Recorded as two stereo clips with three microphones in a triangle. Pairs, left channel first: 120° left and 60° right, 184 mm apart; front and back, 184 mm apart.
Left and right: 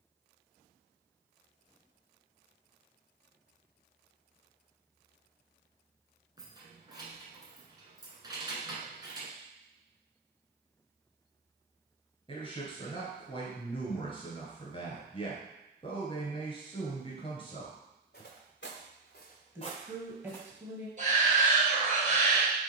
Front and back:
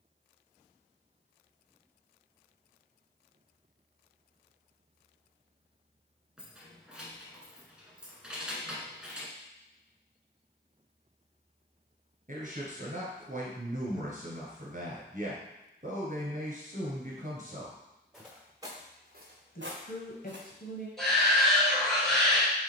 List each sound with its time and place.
6.4 s keys jangling: 100° right, 1.1 m
12.3 s a man speaking: 170° left, 1.6 m
18.1 s footsteps: 90° left, 1.5 m; by 20.4 s 160° right, 2 m
19.6 s a woman speaking: 15° left, 1.9 m
21.0 s a shout: 85° right, 2 m